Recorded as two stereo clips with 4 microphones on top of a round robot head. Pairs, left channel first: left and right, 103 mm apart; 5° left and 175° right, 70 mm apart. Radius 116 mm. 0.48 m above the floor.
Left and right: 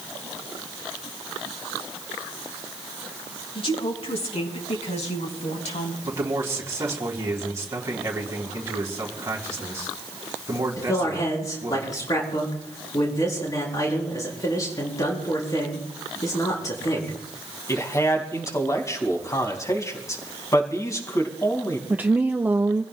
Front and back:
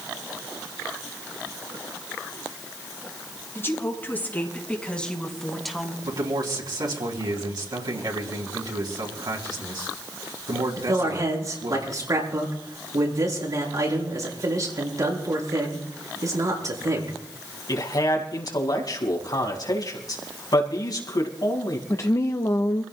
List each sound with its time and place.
3.5 s a woman speaking: 60° left, 6 m; by 5.9 s 100° left, 4 m
6.0 s a man speaking: 155° right, 4 m
10.8 s a man speaking: 145° left, 7 m
17.7 s a man speaking: 30° left, 4 m
21.9 s a woman speaking: 20° right, 1.0 m